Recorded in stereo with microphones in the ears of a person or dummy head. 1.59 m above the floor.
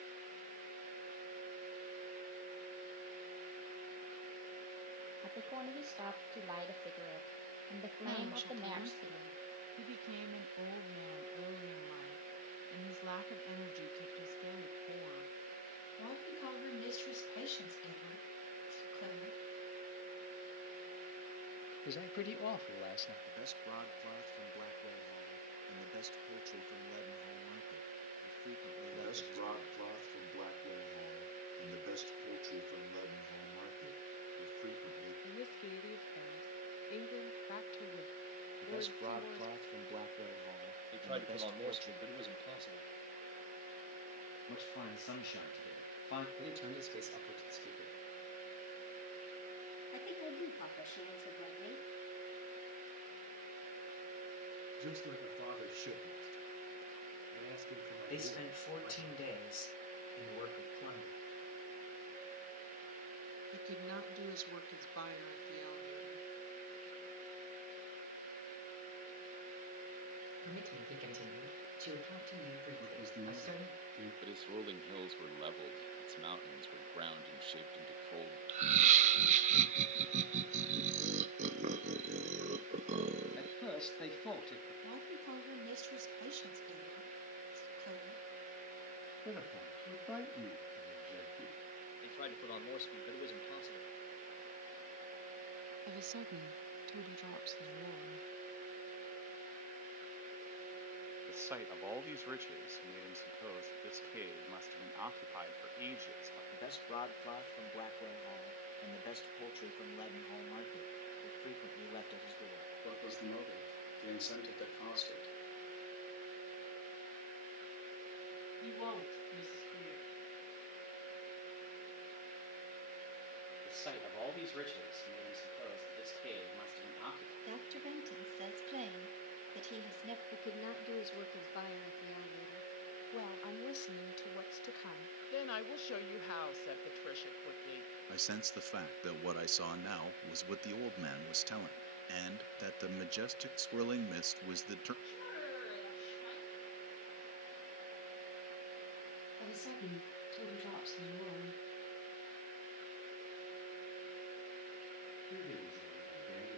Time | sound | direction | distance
5.2 | a woman speaking | 15° right (ahead or behind) | 1.4 m
8.0 | a woman speaking | 80° right | 2 m
9.8 | a woman speaking | 75° right (ahead or behind) | 0.8 m
16.0 | a woman speaking | 80° left | 6.5 m
21.9 | a man speaking | 60° left (ahead or behind) | 1.0 m
23.3 | a man speaking | 70° right (ahead or behind) | 0.7 m
28.9 | a man speaking | 75° right (ahead or behind) | 3 m
35.2 | a woman speaking | 40° left (ahead or behind) | 0.9 m
38.6 | a man speaking | 35° right (ahead or behind) | 0.8 m
40.9 | a man speaking | 25° right (ahead or behind) | 1.5 m
44.5 | a man speaking | 60° left (ahead or behind) | 2.5 m
46.4 | a man speaking | 35° right (ahead or behind) | 3.5 m
49.9 | a woman speaking | 35° left (ahead or behind) | 3.5 m
54.8 | a man speaking | 70° right (ahead or behind) | 3.5 m
58.1 | a man speaking | 45° left (ahead or behind) | 4.5 m
63.5 | a woman speaking | 75° right (ahead or behind) | 1.3 m
70.4 | a man speaking | 45° right (ahead or behind) | 4.5 m
72.8 | a man speaking | 45° right (ahead or behind) | 2.5 m
74.2 | a man speaking | 25° right (ahead or behind) | 0.6 m
78.5 | laughter | 35° right (ahead or behind) | 0.7 m
83.4 | a man speaking | 5° left (ahead or behind) | 2 m
84.8 | a woman speaking | 75° right (ahead or behind) | 2.5 m
89.2 | a man speaking | 5° right (ahead or behind) | 2.5 m
92.0 | a man speaking | 45° left (ahead or behind) | 1.7 m
95.9 | a woman speaking | 75° right (ahead or behind) | 0.6 m
101.3 | a man speaking | 15° right (ahead or behind) | 0.7 m
106.5 | a man speaking | 25° left (ahead or behind) | 1.3 m
112.8 | a man speaking | 60° left (ahead or behind) | 7 m
118.6 | a woman speaking | 70° left (ahead or behind) | 8.5 m
123.7 | a man speaking | centre (ahead or behind) | 4.5 m
127.5 | a woman speaking | 40° right (ahead or behind) | 2 m
130.3 | a woman speaking | 50° left (ahead or behind) | 0.8 m
133.1 | a woman speaking | 75° left (ahead or behind) | 1.3 m
135.3 | a woman speaking | 75° left (ahead or behind) | 0.8 m
138.1 | a man speaking | 75° right (ahead or behind) | 0.6 m
145.0 | a woman speaking | 70° left (ahead or behind) | 9.5 m
149.4 | a woman speaking | 75° left (ahead or behind) | 8 m
155.3 | a man speaking | 40° left (ahead or behind) | 4 m